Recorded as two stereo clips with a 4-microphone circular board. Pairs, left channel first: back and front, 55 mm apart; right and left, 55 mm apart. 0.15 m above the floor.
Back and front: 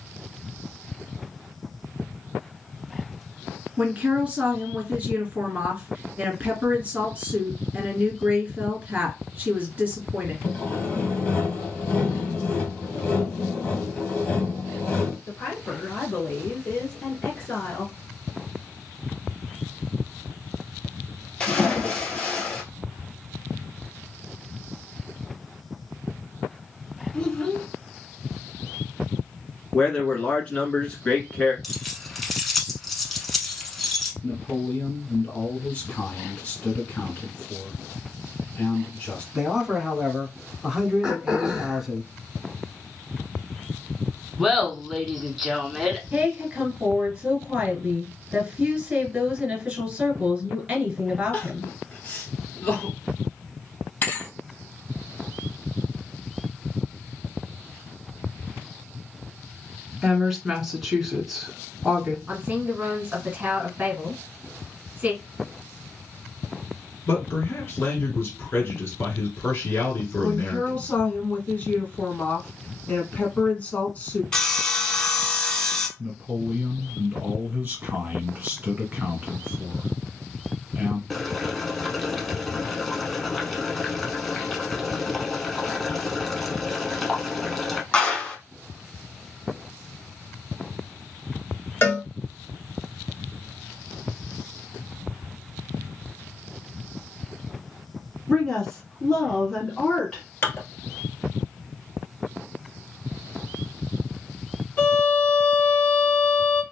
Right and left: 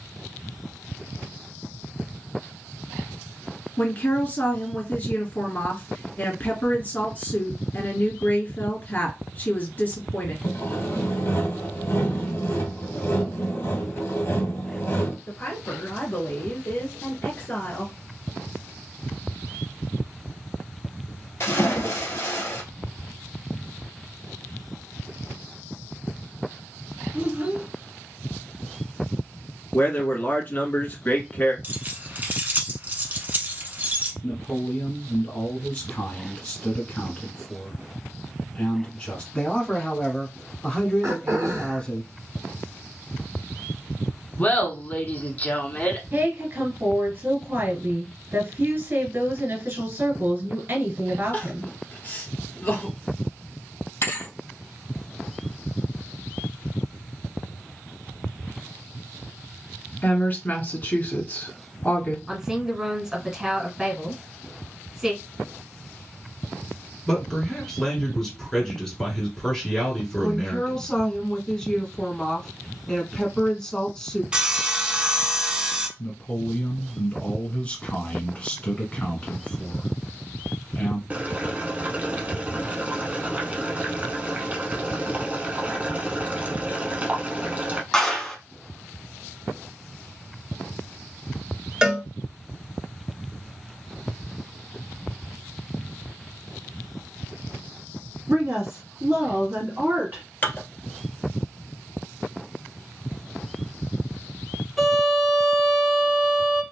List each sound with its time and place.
3.8 s a woman speaking: 50° right, 2 m
10.4 s sawing: 120° right, 2 m
15.3 s a woman speaking: 135° right, 2.5 m
21.4 s a splash: 110° right, 1.6 m
27.1 s a child speaking: 115° left, 0.9 m
29.7 s a man speaking: 120° right, 1.5 m
31.6 s keys jangling: 95° left, 0.9 m
34.2 s a man speaking: 145° right, 1.4 m
39.3 s a man speaking: 65° right, 1.0 m
41.0 s throat clearing: 75° left, 1.2 m
44.4 s laughter: 85° right, 1.4 m
46.1 s a woman speaking: 65° left, 1.7 m
51.3 s crying: 130° right, 2.0 m
54.0 s a thud: 125° right, 2 m
60.0 s a woman speaking: 80° right, 1.4 m
62.3 s a woman speaking: 20° left, 1.3 m
67.1 s a man speaking: 170° right, 1.7 m
70.2 s a woman speaking: 155° right, 1.2 m
74.3 s sawing: 125° left, 0.8 m
76.0 s a man speaking: 45° right, 1.6 m
81.1 s boiling: 95° left, 0.8 m
87.9 s a clap: 150° right, 1.2 m
91.8 s a cowbell: 160° left, 1.5 m
98.3 s a woman speaking: 105° left, 1.3 m
100.4 s dishes clattering: 140° right, 1.8 m
104.8 s a violin: straight behind, 1.9 m